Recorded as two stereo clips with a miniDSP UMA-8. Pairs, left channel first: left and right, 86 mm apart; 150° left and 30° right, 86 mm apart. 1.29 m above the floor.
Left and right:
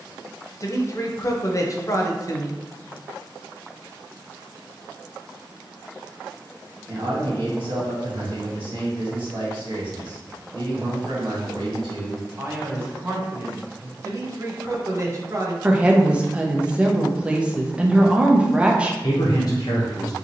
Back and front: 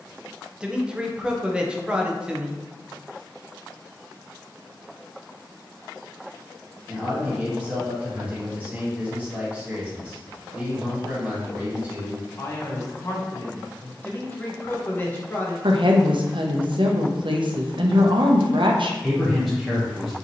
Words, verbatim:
Dmitry Krupovich brought it to me. In autumn, he gave himself up to hunting with the same business-like seriousness, leaving home for a month or even two. I was confident. Dmitry Krupovich brought it. Her head was cut in several places, and her arm fractured. Abraham's character was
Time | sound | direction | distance
0.6 | a man speaking | 50° left | 0.7 m
6.9 | a man speaking | 105° right | 2.0 m
12.4 | a man speaking | 150° right | 1.2 m
14.0 | a man speaking | 140° right | 1.1 m
15.6 | a woman speaking | 15° right | 0.7 m
19.0 | a man speaking | 65° left | 0.8 m